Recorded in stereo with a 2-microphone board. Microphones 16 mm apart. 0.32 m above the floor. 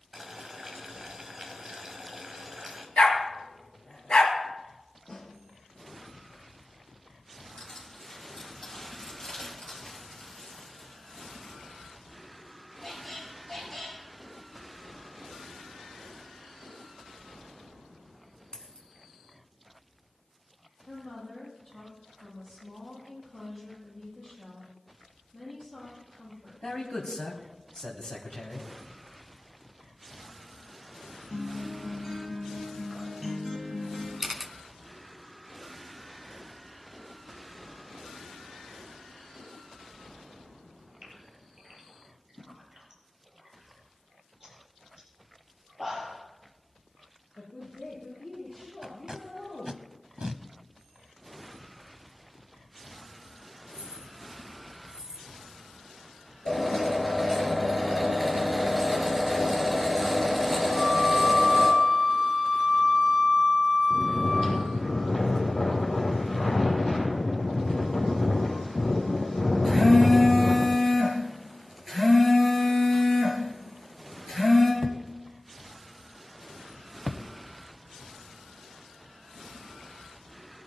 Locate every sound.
0.1 s boiling: 30° right (ahead or behind), 2.0 m
3.0 s a dog barking: 75° left (ahead or behind), 3 m
5.1 s a snare drum: 5° left (ahead or behind), 6 m
7.6 s crushing: 40° left (ahead or behind), 6.5 m
12.8 s a squeak: 15° left (ahead or behind), 6 m
18.5 s a dropped coin: 60° left (ahead or behind), 1.7 m
20.9 s a woman speaking: 20° left (ahead or behind), 10 m
26.6 s a man speaking: 55° left (ahead or behind), 2.5 m
31.3 s a guitar: 5° right (ahead or behind), 8.5 m
34.2 s a camera shutter: 15° right (ahead or behind), 0.7 m
41.0 s a gasp: 35° right (ahead or behind), 5.5 m
47.4 s a woman speaking: 25° left (ahead or behind), 8 m
48.8 s tape being pulled: 55° right (ahead or behind), 0.8 m
53.7 s keys jangling: 50° right (ahead or behind), 1.8 m
56.5 s a drill: 5° right (ahead or behind), 4 m
60.7 s a flute: 55° right (ahead or behind), 7.5 m
63.9 s snoring: 40° left (ahead or behind), 4.5 m
69.7 s a phone buzzing: 15° left (ahead or behind), 5.5 m
74.8 s hammering: 40° left (ahead or behind), 1.3 m